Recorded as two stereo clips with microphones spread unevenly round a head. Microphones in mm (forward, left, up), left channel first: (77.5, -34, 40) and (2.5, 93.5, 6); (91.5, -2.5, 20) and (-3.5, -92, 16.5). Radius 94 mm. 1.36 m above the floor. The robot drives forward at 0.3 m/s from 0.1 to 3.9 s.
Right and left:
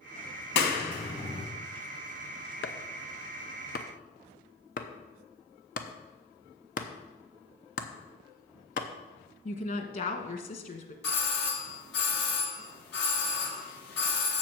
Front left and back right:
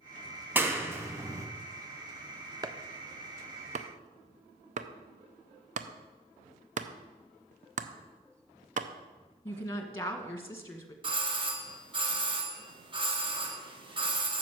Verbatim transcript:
You cannot doubt your sister's witness.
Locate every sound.
0.6 s a clap: 60° right, 1.6 m; by 1.5 s 70° right, 1.5 m
2.6 s chopping: 75° right, 0.7 m; by 8.9 s 110° right, 0.7 m
9.4 s a woman speaking: 30° right, 1.6 m
11.0 s a doorbell: 90° right, 1.6 m